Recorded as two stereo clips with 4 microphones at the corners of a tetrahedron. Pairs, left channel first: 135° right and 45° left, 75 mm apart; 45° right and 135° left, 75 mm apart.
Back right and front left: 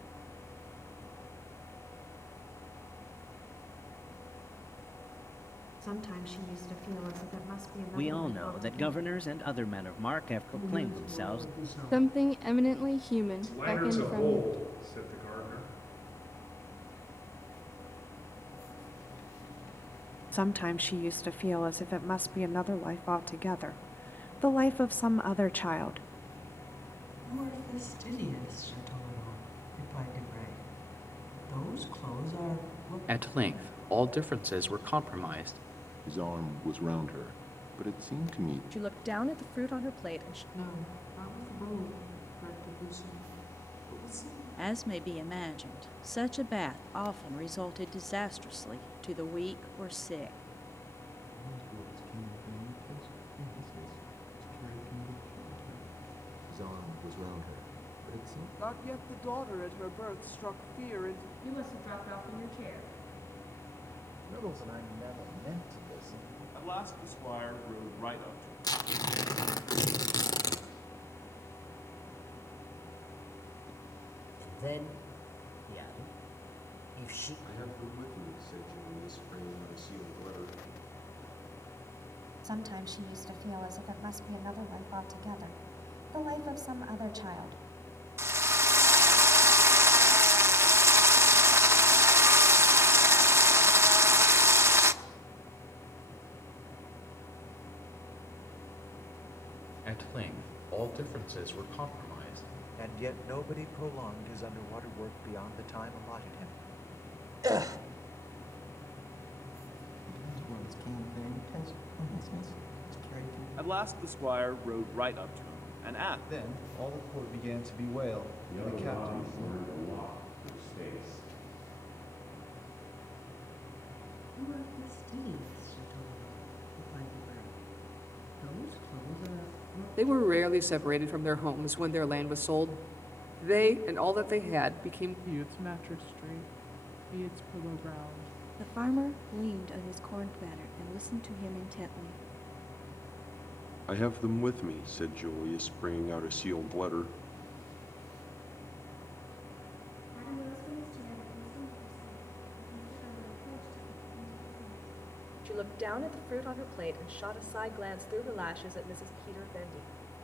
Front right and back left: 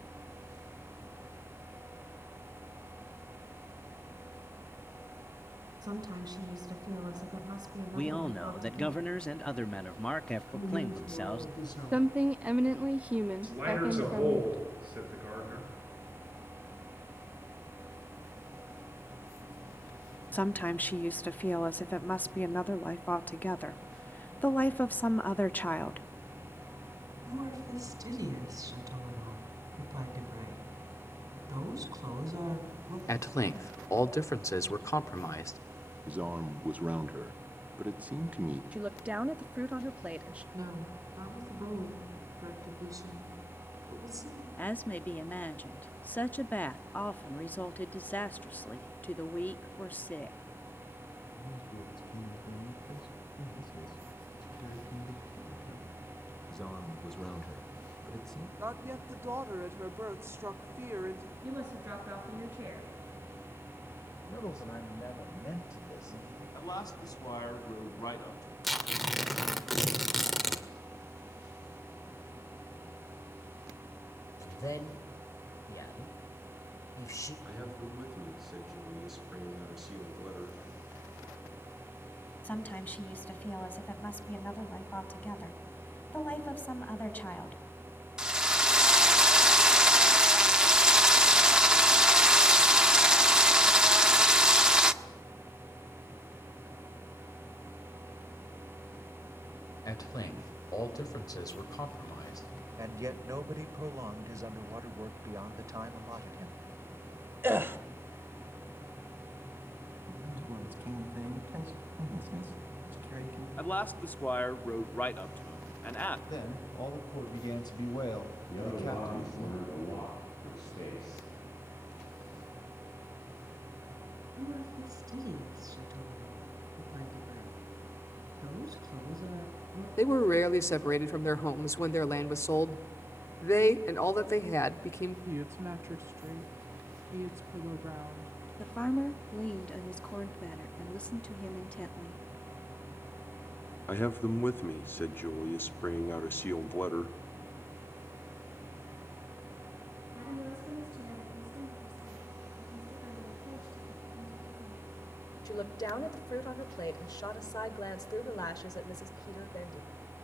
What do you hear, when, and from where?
5.8 s a woman speaking: 150° left, 3 m
7.9 s a man speaking: 95° right, 0.6 m
10.5 s a man speaking: 65° right, 6.5 m
11.9 s a woman speaking: 135° left, 0.6 m
13.4 s a man speaking: 155° right, 9 m
20.3 s a woman speaking: 90° right, 0.6 m
27.3 s a woman speaking: 175° left, 5 m
33.1 s a man speaking: 15° right, 1.3 m
36.1 s a man speaking: 90° left, 1.0 m
38.7 s a woman speaking: 130° left, 0.6 m
40.5 s a woman speaking: 175° left, 4.5 m
44.6 s a woman speaking: 55° right, 0.7 m
51.3 s a man speaking: 55° right, 7.5 m
56.5 s a man speaking: 35° left, 2.5 m
58.6 s a woman speaking: 170° left, 1.1 m
61.4 s a woman speaking: 165° right, 9 m
64.3 s a man speaking: 5° right, 1.9 m
66.5 s a man speaking: 75° right, 3.5 m
68.6 s tearing paper: 135° right, 1.8 m
74.4 s a man speaking: 85° right, 3 m
77.5 s a man speaking: 140° right, 8 m
82.4 s a woman speaking: 20° left, 3.5 m
88.2 s a drill: 60° left, 1.1 m
99.8 s a man speaking: 70° right, 3 m
102.8 s a man speaking: 175° left, 1.9 m
107.4 s a gasp: 75° left, 1.4 m
110.1 s a man speaking: 165° right, 4 m
113.6 s a man speaking: 5° left, 1.1 m
116.3 s a man speaking: 55° right, 3 m
118.5 s a man speaking: 80° right, 9 m
124.4 s a woman speaking: 170° left, 6.5 m
130.0 s a man speaking: 10° right, 1.1 m
135.2 s a woman speaking: 100° left, 0.8 m
138.6 s a woman speaking: straight ahead, 0.9 m
143.9 s a man speaking: 80° right, 1.0 m
150.1 s a woman speaking: 170° right, 8 m
155.4 s a woman speaking: 25° right, 2 m